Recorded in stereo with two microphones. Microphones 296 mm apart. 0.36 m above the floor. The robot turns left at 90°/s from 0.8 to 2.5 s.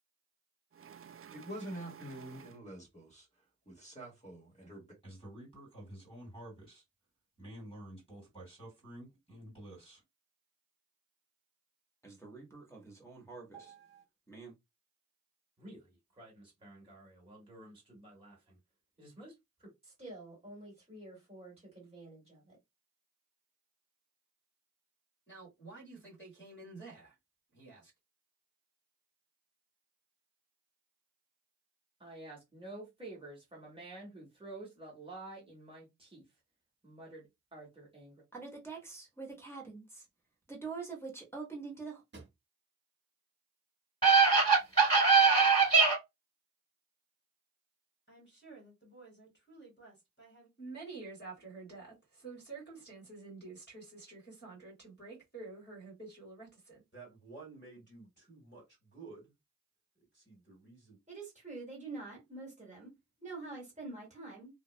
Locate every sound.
1.3 s a man speaking: 140° left, 1.3 m; by 4.9 s 35° left, 1.3 m
5.0 s a man speaking: 20° left (ahead or behind), 2 m
12.0 s a man speaking: 10° left (ahead or behind), 0.8 m
13.5 s a piano: 20° left (ahead or behind), 1.2 m
15.6 s a man speaking: 20° right (ahead or behind), 1.5 m
19.8 s a woman speaking: 20° right (ahead or behind), 1.5 m
25.3 s a man speaking: 40° left (ahead or behind), 1.6 m
32.0 s a woman speaking: 20° right (ahead or behind), 0.9 m
38.3 s a woman speaking: 10° left (ahead or behind), 0.8 m
42.1 s a drawer: 35° right (ahead or behind), 0.8 m
44.0 s a scream: 15° left (ahead or behind), 2.5 m
48.1 s a woman speaking: 35° left (ahead or behind), 1.2 m
50.6 s a woman speaking: 35° left (ahead or behind), 1.7 m
56.9 s a man speaking: 35° left (ahead or behind), 1.8 m
61.1 s a woman speaking: 25° right (ahead or behind), 1.3 m